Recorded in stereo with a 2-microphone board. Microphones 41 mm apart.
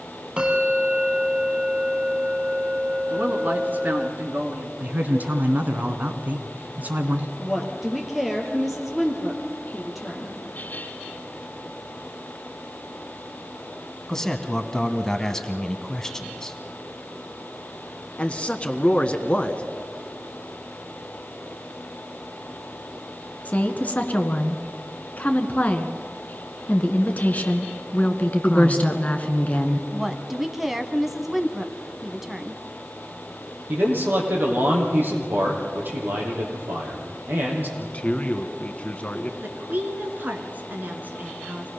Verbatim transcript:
Will it light this fountain and go away? I heard him tell my mother all about thee, and so I wanted... What do we care for Missus Winthrop? He returned. Cosette walked on without asking any questions. And such a roar as it was. Say to such a one, come and play, and the invitation will be declined. He burst out laughing again. What do we care for Missus Winthrop? He returned. He then selected a long piece of bark, which he lighted at the fire, and... Material features are it. The Queen of Hearts, announced Aunt Polly.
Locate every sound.
0.4 s a bell: 25° right (ahead or behind), 2.5 m
3.1 s a man speaking: 50° right (ahead or behind), 2.5 m
4.8 s a man speaking: 45° right (ahead or behind), 2.0 m
7.4 s a woman speaking: 5° right (ahead or behind), 3.5 m
14.1 s a man speaking: 10° left (ahead or behind), 1.1 m
18.2 s a man speaking: 30° left (ahead or behind), 1.5 m
23.4 s a woman speaking: 35° left (ahead or behind), 1.8 m
28.4 s a woman speaking: 35° left (ahead or behind), 2.5 m
29.9 s a woman speaking: 10° right (ahead or behind), 1.0 m
33.7 s a man speaking: 50° right (ahead or behind), 5.5 m
37.8 s a man speaking: 35° left (ahead or behind), 1.5 m
39.4 s a woman speaking: 45° right (ahead or behind), 2.5 m